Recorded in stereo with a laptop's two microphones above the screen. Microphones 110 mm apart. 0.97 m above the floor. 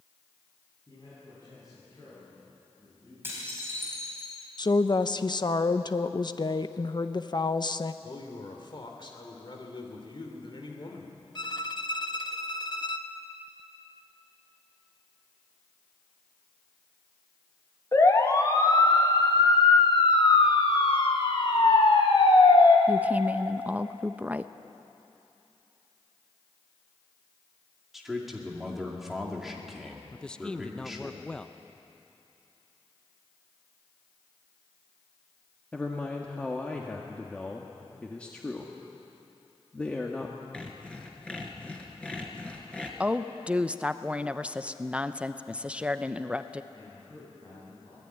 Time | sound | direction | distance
0.9 | a man speaking | 35° left (ahead or behind) | 9 m
3.2 | dishes clattering | 20° right (ahead or behind) | 4.5 m
4.6 | a woman speaking | 40° left (ahead or behind) | 0.8 m
8.0 | a man speaking | 45° left (ahead or behind) | 3 m
11.3 | a violin | 40° left (ahead or behind) | 1.3 m
17.9 | a siren | 25° left (ahead or behind) | 2 m
22.9 | a woman speaking | 15° right (ahead or behind) | 0.7 m
27.9 | a man speaking | 5° right (ahead or behind) | 2 m
30.1 | a man speaking | 10° left (ahead or behind) | 0.6 m
35.7 | a man speaking | 10° left (ahead or behind) | 1.8 m
40.5 | sawing | 10° left (ahead or behind) | 3.5 m
43.0 | a woman speaking | 10° right (ahead or behind) | 0.7 m
46.7 | a man speaking | 35° left (ahead or behind) | 8.5 m